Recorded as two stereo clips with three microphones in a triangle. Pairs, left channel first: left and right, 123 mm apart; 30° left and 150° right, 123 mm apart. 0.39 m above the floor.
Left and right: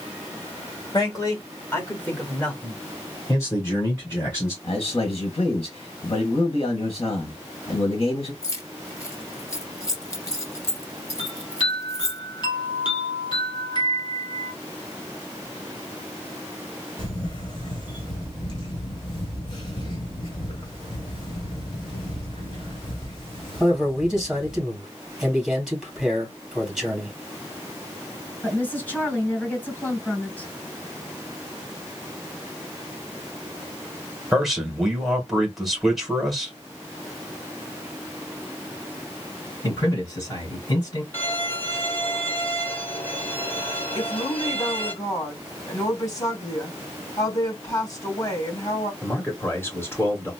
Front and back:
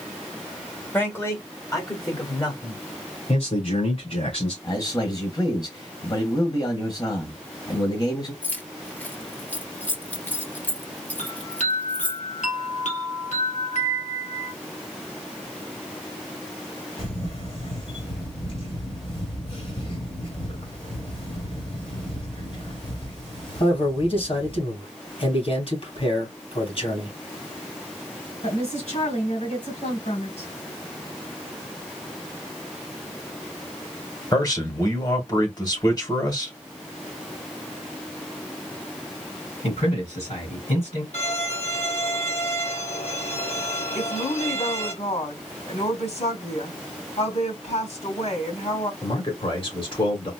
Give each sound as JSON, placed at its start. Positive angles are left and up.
{"t": 0.9, "sound": "a man speaking", "azimuth_deg": 85, "distance_m": 1.4}
{"t": 3.3, "sound": "a man speaking", "azimuth_deg": 30, "distance_m": 1.9}
{"t": 4.6, "sound": "a man speaking", "azimuth_deg": 70, "distance_m": 1.4}
{"t": 8.4, "sound": "keys jangling", "azimuth_deg": 85, "distance_m": 0.8}
{"t": 11.2, "sound": "a chime", "azimuth_deg": 40, "distance_m": 2.0}
{"t": 17.0, "sound": "a camera shutter", "azimuth_deg": 50, "distance_m": 1.4}
{"t": 23.6, "sound": "a man speaking", "azimuth_deg": 0, "distance_m": 3.0}
{"t": 28.4, "sound": "a woman speaking", "azimuth_deg": 15, "distance_m": 3.0}
{"t": 34.3, "sound": "a man speaking", "azimuth_deg": -5, "distance_m": 1.5}
{"t": 39.6, "sound": "a man speaking", "azimuth_deg": 35, "distance_m": 2.5}
{"t": 41.1, "sound": "a violin", "azimuth_deg": 15, "distance_m": 2.5}
{"t": 43.9, "sound": "a woman speaking", "azimuth_deg": 30, "distance_m": 2.5}
{"t": 49.0, "sound": "a man speaking", "azimuth_deg": 30, "distance_m": 1.9}